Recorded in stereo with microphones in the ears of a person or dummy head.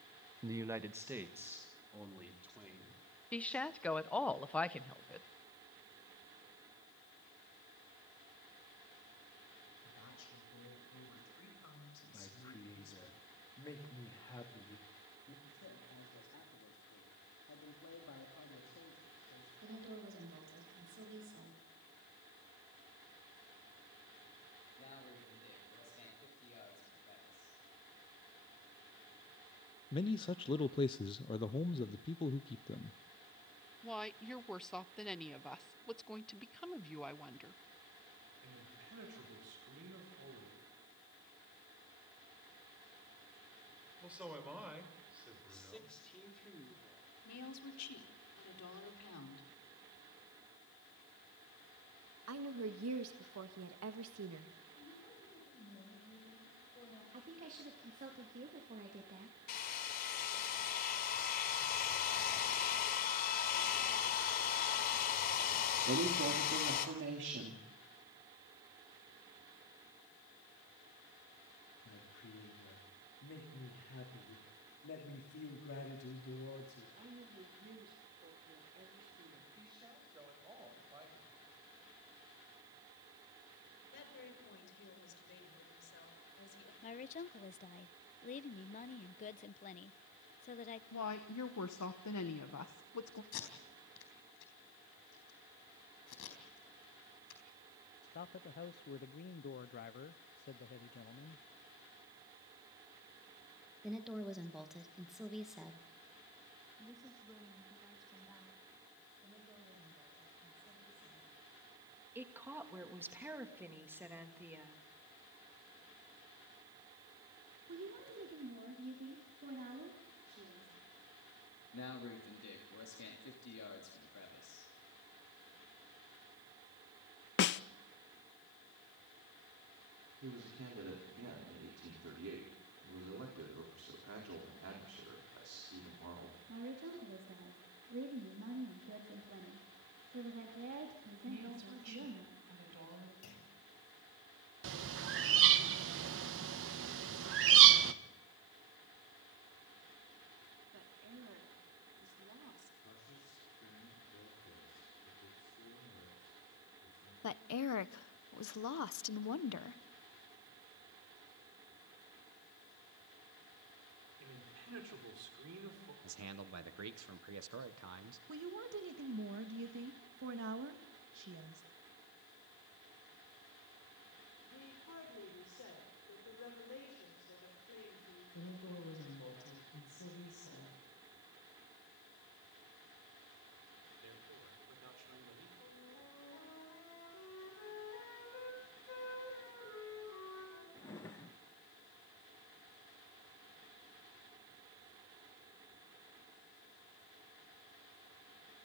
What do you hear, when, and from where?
0.4 s a man speaking: 15° right (ahead or behind), 0.5 m; by 3.0 s 5° right (ahead or behind), 4 m
3.3 s a woman speaking: 10° left (ahead or behind), 0.9 m
9.8 s a woman speaking: 75° left (ahead or behind), 9 m
12.1 s a man speaking: 20° left (ahead or behind), 3 m
15.4 s a man speaking: 85° left, 4 m
19.6 s a woman speaking: 65° right (ahead or behind), 9 m
24.8 s a man speaking: 35° left (ahead or behind), 8.5 m
29.9 s a man speaking: 25° left (ahead or behind), 0.6 m
33.8 s a woman speaking: 5° left (ahead or behind), 0.6 m
38.4 s a man speaking: 80° right, 7.5 m
44.0 s a man speaking: 10° right (ahead or behind), 6 m
45.5 s a man speaking: 5° left (ahead or behind), 4.5 m
47.2 s a woman speaking: 85° left, 4 m
52.3 s a woman speaking: 75° right (ahead or behind), 1.5 m
54.7 s a woman speaking: 25° left (ahead or behind), 6.5 m
57.1 s a woman speaking: 45° right (ahead or behind), 2.5 m
59.5 s a hair dryer: 45° left (ahead or behind), 3.5 m
65.9 s a woman speaking: 65° right (ahead or behind), 3.5 m
71.8 s a man speaking: 60° left (ahead or behind), 3.5 m
77.0 s a woman speaking: 45° right (ahead or behind), 3 m
79.6 s a woman speaking: 20° right (ahead or behind), 7.5 m
83.9 s a woman speaking: 55° left (ahead or behind), 8 m
86.8 s a woman speaking: 40° left (ahead or behind), 0.8 m
90.9 s a woman speaking: 85° left, 1.3 m
93.3 s tape being pulled: 60° left (ahead or behind), 4 m
98.0 s a man speaking: 50° left (ahead or behind), 0.7 m
103.8 s a woman speaking: 5° right (ahead or behind), 1.9 m
106.8 s a woman speaking: centre (ahead or behind), 2 m
109.2 s a woman speaking: 20° right (ahead or behind), 6 m
112.2 s a woman speaking: 15° right (ahead or behind), 3 m
117.7 s a woman speaking: 45° right (ahead or behind), 4 m
121.7 s a man speaking: 85° left, 3.5 m
127.4 s a snare drum: 55° left (ahead or behind), 0.6 m
130.2 s a man speaking: 80° right, 4 m
136.5 s a woman speaking: 55° right (ahead or behind), 3 m
141.3 s a woman speaking: 80° right, 8 m
143.2 s a clunk: 85° left, 7.5 m
144.6 s a bird: 70° right (ahead or behind), 1.2 m
150.7 s a woman speaking: 75° right (ahead or behind), 3.5 m
152.8 s a man speaking: 60° left (ahead or behind), 5.5 m
157.2 s a woman speaking: 80° left, 0.8 m
164.2 s a man speaking: 80° right, 6 m
166.0 s a man speaking: 80° right, 1.0 m
168.3 s a woman speaking: 55° right (ahead or behind), 1.8 m
174.4 s a woman speaking: 70° left (ahead or behind), 4 m
178.3 s a woman speaking: 80° left, 5.5 m
184.0 s a man speaking: 80° right, 6 m
185.6 s a flute: 70° left (ahead or behind), 8 m
190.8 s a drawer: 15° left (ahead or behind), 0.7 m